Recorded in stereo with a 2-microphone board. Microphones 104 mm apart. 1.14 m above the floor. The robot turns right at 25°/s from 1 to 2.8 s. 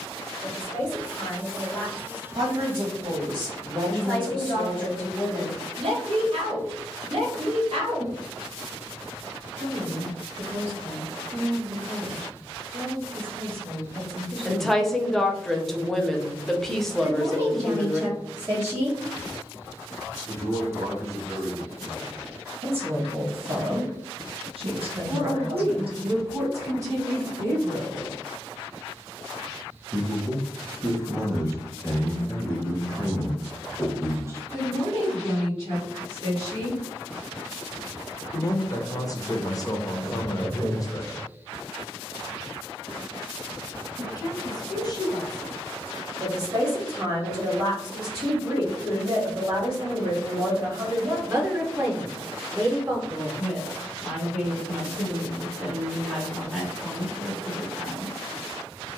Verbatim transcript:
But the space of time elapses. Hundreds of boys, regimental soldiers and women. Let me out! Let me out! Enticing doctrine to women, the peace lovers of the human race. Said she. That's like old fellow. She expects her husband. The reports continued favorably. Good morning, Johnny Chuck, said she. The moment I concentrate myself on combat, I feel better. But the space of time which had elapsed was too brief to admit of the latter's lingering for more than a hundred years. Mother and Clayton, Lady Buffalo, with I'm waiting for my food, and I thought I had promised her for the time.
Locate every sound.
0.4 s a woman speaking: 135° left, 1.6 m; by 2.2 s 165° left, 1.6 m
2.4 s a woman speaking: 35° right (ahead or behind), 1.6 m; by 4.9 s 45° right (ahead or behind), 1.6 m
3.9 s a woman speaking: 10° left (ahead or behind), 1.5 m
5.8 s a woman speaking: 60° right (ahead or behind), 0.9 m
9.6 s a woman speaking: 65° right (ahead or behind), 0.8 m
14.4 s a woman speaking: 5° left (ahead or behind), 0.6 m
17.0 s a woman speaking: 25° right (ahead or behind), 1.2 m
20.2 s a man speaking: 30° right (ahead or behind), 1.0 m
22.6 s a woman speaking: 65° right (ahead or behind), 0.9 m
25.1 s a woman speaking: 30° right (ahead or behind), 1.6 m
29.9 s a man speaking: 25° right (ahead or behind), 0.8 m
34.5 s a woman speaking: 50° right (ahead or behind), 1.4 m
38.3 s a man speaking: 35° left (ahead or behind), 0.6 m
40.0 s laughter: 40° right (ahead or behind), 0.8 m
44.0 s a woman speaking: 40° left (ahead or behind), 0.6 m
46.2 s a woman speaking: 45° right (ahead or behind), 1.3 m
51.3 s a woman speaking: 20° right (ahead or behind), 0.6 m
53.4 s a woman speaking: centre (ahead or behind), 1.7 m